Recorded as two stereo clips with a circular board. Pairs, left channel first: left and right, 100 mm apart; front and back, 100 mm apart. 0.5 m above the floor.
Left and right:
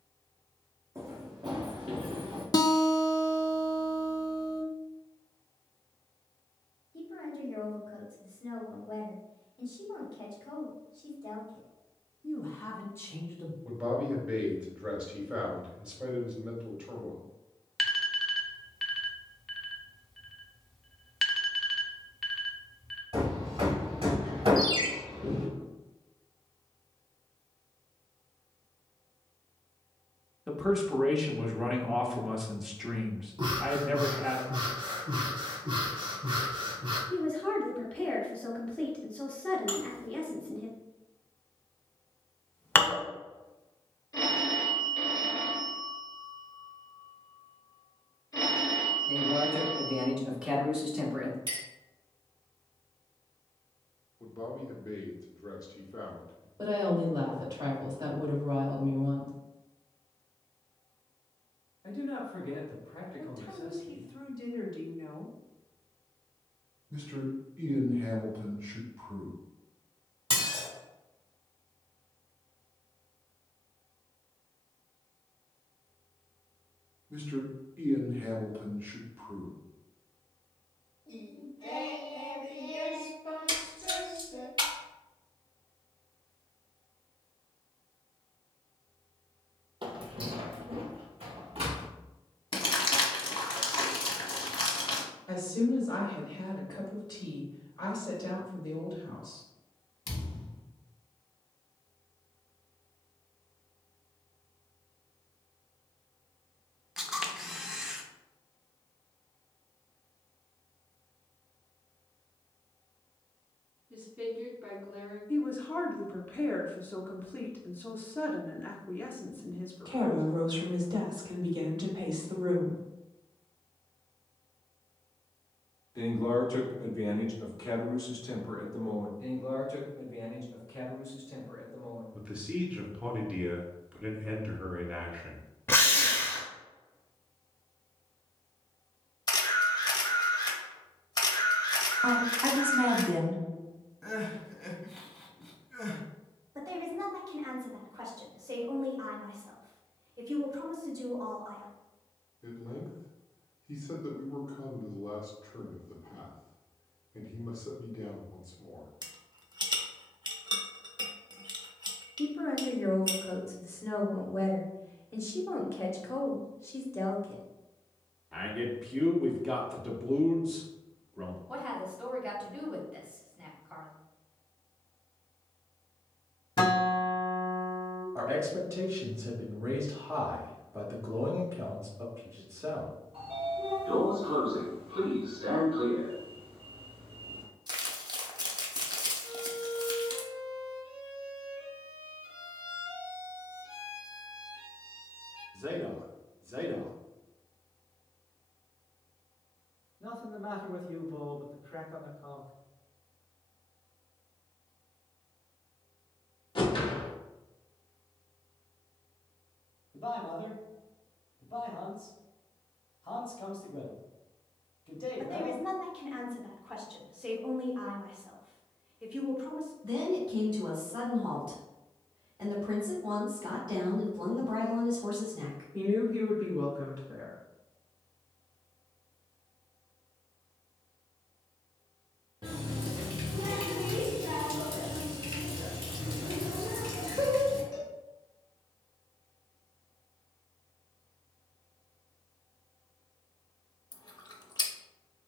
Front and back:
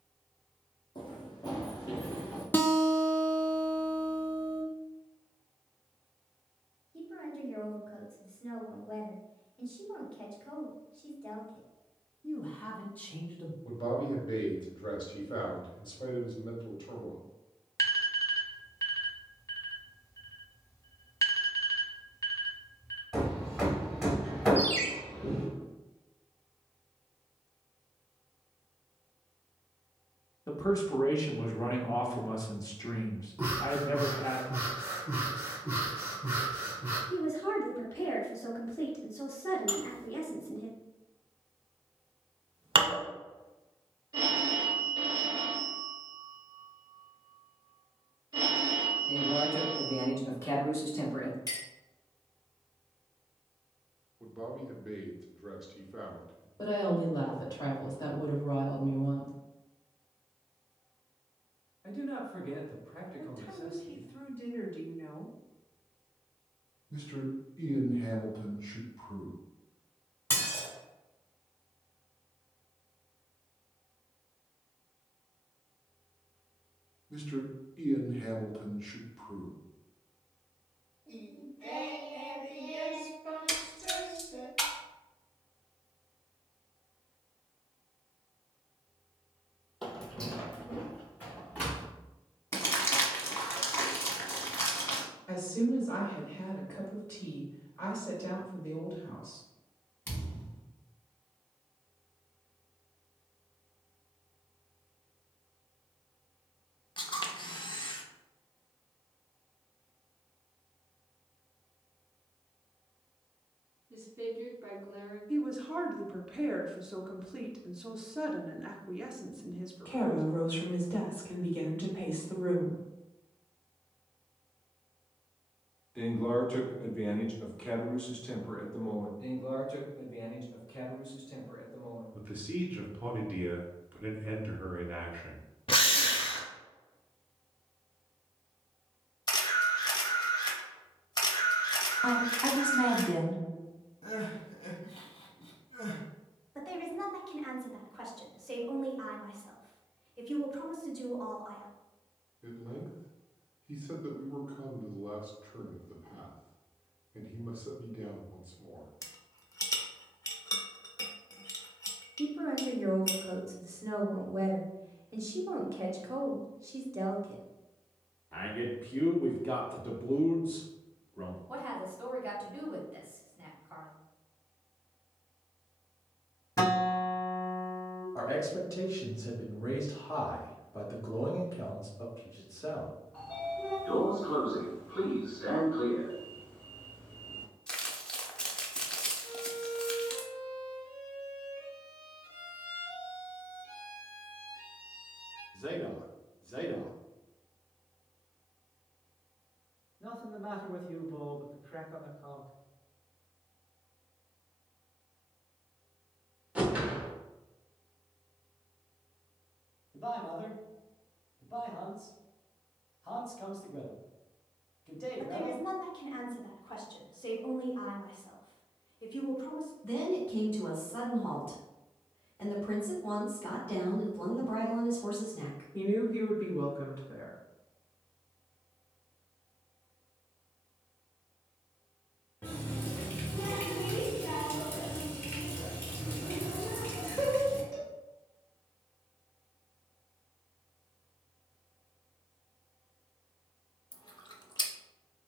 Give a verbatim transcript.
Keep her under your overcoats and snow-worn weather, and she won't catch cold. She's delicate. You haven't changed a... When Bobby had bathed and dressed, he found, in spite of his mental turmoil, the perspiration was running off from us in streams. I had never had... He was hardly prepared for so complete and so sudden an acquiescence in him. Anglar took advantage of Cadrus's temper. When Bobby had bathed and dressed, he found... But I only laugh at trifles that would have riled me once. I do not forget the practical necessity. What time was he through dinner, do you know? Mister Ian Hamilton should prove. Mister Ian Hamilton should prove. As soon as I had had a cup of tea, I set out for the old house. Disfigured by glaring. He was hardly prepared for so complete and so sudden an acquiescence in his proposal. Caro rose from his desk and began to pace the room. Danglars took advantage of Cadrus's temper at the moment. Danglars took advantage of Cadrus's temper at the moment. But the siege of Potidaea put an end to her inaction. I, I was mad then. But there is none that can answer that question, save only I myself. If you will promise to do all I am. At length, he said that we were come to the last turn of the path, and he must set me down once more. Keep her under your overcoat so the snow won't wet her, and she won't catch cold. She's delicate. I get pew, we've got the doubloons. Rum. What has the story got to do with this? Snapped Carl. Our expectations had been raised high by the glowing accounts of Puget Sound. Doors closing. Please stand clear. Zadok, Zadok. Nothing the matter with you, Bo, but the crack on the conch. Goodbye, Mother. Goodbye, Hans. Hans comes to Gretel. Good day, Gretel. But there is none that can answer that question, save only I myself. If you will promise... Then it came to a sudden halt, and the prince at once got down and flung the bridle on his horse's neck. He knew he would be welcomed there.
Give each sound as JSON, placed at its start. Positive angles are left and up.
{"t": 0.9, "sound": "running footsteps", "azimuth_deg": -35, "distance_m": 1.0}
{"t": 2.5, "sound": "a guitar", "azimuth_deg": 65, "distance_m": 0.5}
{"t": 6.9, "sound": "a woman speaking", "azimuth_deg": 75, "distance_m": 1.6}
{"t": 12.2, "sound": "a man speaking", "azimuth_deg": 60, "distance_m": 0.9}
{"t": 13.7, "sound": "a man speaking", "azimuth_deg": -10, "distance_m": 1.3}
{"t": 17.8, "sound": "an alarm", "azimuth_deg": 5, "distance_m": 0.5}
{"t": 23.1, "sound": "hammering", "azimuth_deg": -90, "distance_m": 1.3}
{"t": 24.6, "sound": "a ringtone", "azimuth_deg": -60, "distance_m": 0.6}
{"t": 30.5, "sound": "a man speaking", "azimuth_deg": 0, "distance_m": 0.8}
{"t": 33.4, "sound": "breathing", "azimuth_deg": -115, "distance_m": 0.8}
{"t": 37.1, "sound": "a woman speaking", "azimuth_deg": 25, "distance_m": 1.1}
{"t": 39.7, "sound": "dishes clattering", "azimuth_deg": 155, "distance_m": 0.8}
{"t": 44.1, "sound": "a phone ringing", "azimuth_deg": 135, "distance_m": 0.8}
{"t": 49.1, "sound": "a man speaking", "azimuth_deg": -15, "distance_m": 1.0}
{"t": 51.5, "sound": "a clink", "azimuth_deg": -55, "distance_m": 1.4}
{"t": 54.2, "sound": "a man speaking", "azimuth_deg": 95, "distance_m": 0.9}
{"t": 56.6, "sound": "a woman speaking", "azimuth_deg": -45, "distance_m": 1.6}
{"t": 61.8, "sound": "a man speaking", "azimuth_deg": 85, "distance_m": 1.7}
{"t": 63.2, "sound": "a woman speaking", "azimuth_deg": 65, "distance_m": 1.3}
{"t": 66.9, "sound": "a man speaking", "azimuth_deg": -30, "distance_m": 1.8}
{"t": 70.3, "sound": "dishes clattering", "azimuth_deg": -65, "distance_m": 1.4}
{"t": 77.1, "sound": "a man speaking", "azimuth_deg": -95, "distance_m": 0.8}
{"t": 81.1, "sound": "singing", "azimuth_deg": 75, "distance_m": 1.2}
{"t": 83.5, "sound": "a splash", "azimuth_deg": -85, "distance_m": 0.6}
{"t": 89.8, "sound": "footsteps", "azimuth_deg": -85, "distance_m": 0.8}
{"t": 92.5, "sound": "crumpling", "azimuth_deg": 65, "distance_m": 1.0}
{"t": 95.3, "sound": "a woman speaking", "azimuth_deg": 65, "distance_m": 1.4}
{"t": 100.1, "sound": "a thud", "azimuth_deg": 65, "distance_m": 1.2}
{"t": 107.0, "sound": "a camera shutter", "azimuth_deg": -5, "distance_m": 0.5}
{"t": 113.9, "sound": "a woman speaking", "azimuth_deg": -150, "distance_m": 1.2}
{"t": 115.3, "sound": "a woman speaking", "azimuth_deg": 105, "distance_m": 0.7}
{"t": 119.8, "sound": "a woman speaking", "azimuth_deg": -65, "distance_m": 1.6}
{"t": 126.0, "sound": "a man speaking", "azimuth_deg": 75, "distance_m": 1.2}
{"t": 129.2, "sound": "a man speaking", "azimuth_deg": 55, "distance_m": 1.3}
{"t": 132.1, "sound": "a man speaking", "azimuth_deg": -150, "distance_m": 0.7}
{"t": 135.7, "sound": "a drill", "azimuth_deg": 25, "distance_m": 0.7}
{"t": 139.3, "sound": "a camera shutter", "azimuth_deg": 45, "distance_m": 0.6}
{"t": 142.0, "sound": "a woman speaking", "azimuth_deg": -55, "distance_m": 0.7}
{"t": 144.0, "sound": "crying", "azimuth_deg": 0, "distance_m": 1.1}
{"t": 146.6, "sound": "a woman speaking", "azimuth_deg": -90, "distance_m": 1.0}
{"t": 152.4, "sound": "a man speaking", "azimuth_deg": 115, "distance_m": 0.9}
{"t": 159.0, "sound": "a rattle", "azimuth_deg": -55, "distance_m": 0.6}
{"t": 162.2, "sound": "a woman speaking", "azimuth_deg": 135, "distance_m": 0.8}
{"t": 168.3, "sound": "a man speaking", "azimuth_deg": 5, "distance_m": 1.1}
{"t": 171.5, "sound": "a woman speaking", "azimuth_deg": -150, "distance_m": 1.1}
{"t": 176.6, "sound": "a guitar", "azimuth_deg": 55, "distance_m": 1.0}
{"t": 178.2, "sound": "a man speaking", "azimuth_deg": -40, "distance_m": 1.2}
{"t": 183.1, "sound": "a sliding door", "azimuth_deg": -80, "distance_m": 1.7}
{"t": 187.7, "sound": "crumpling", "azimuth_deg": -80, "distance_m": 0.6}
{"t": 189.2, "sound": "a violin", "azimuth_deg": -75, "distance_m": 1.6}
{"t": 195.5, "sound": "a man speaking", "azimuth_deg": -70, "distance_m": 0.9}
{"t": 200.0, "sound": "a man speaking", "azimuth_deg": 70, "distance_m": 1.1}
{"t": 206.6, "sound": "a whoosh", "azimuth_deg": 105, "distance_m": 0.8}
{"t": 209.9, "sound": "a man speaking", "azimuth_deg": 85, "distance_m": 1.8}
{"t": 215.2, "sound": "a woman speaking", "azimuth_deg": -15, "distance_m": 1.0}
{"t": 219.8, "sound": "a woman speaking", "azimuth_deg": -65, "distance_m": 1.8}
{"t": 225.7, "sound": "a woman speaking", "azimuth_deg": -55, "distance_m": 1.6}
{"t": 232.4, "sound": "a running tap", "azimuth_deg": -65, "distance_m": 1.1}
{"t": 237.7, "sound": "a cowbell", "azimuth_deg": 50, "distance_m": 1.3}
{"t": 243.9, "sound": "chewing", "azimuth_deg": 45, "distance_m": 0.5}